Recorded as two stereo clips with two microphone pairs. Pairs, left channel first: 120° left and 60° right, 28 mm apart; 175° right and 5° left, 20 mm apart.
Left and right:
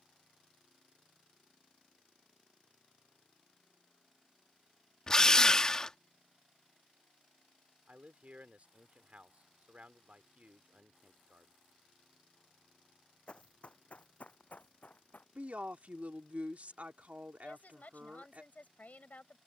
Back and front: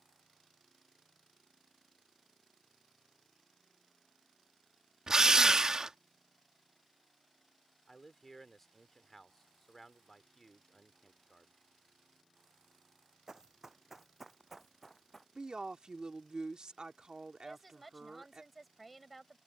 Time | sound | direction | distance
5.1 | a drill | 60° left | ?
7.9 | a man speaking | 95° right | ?
13.3 | running footsteps | 70° left | ?
15.3 | a woman speaking | 30° right | ?
17.4 | a woman speaking | 100° left | ?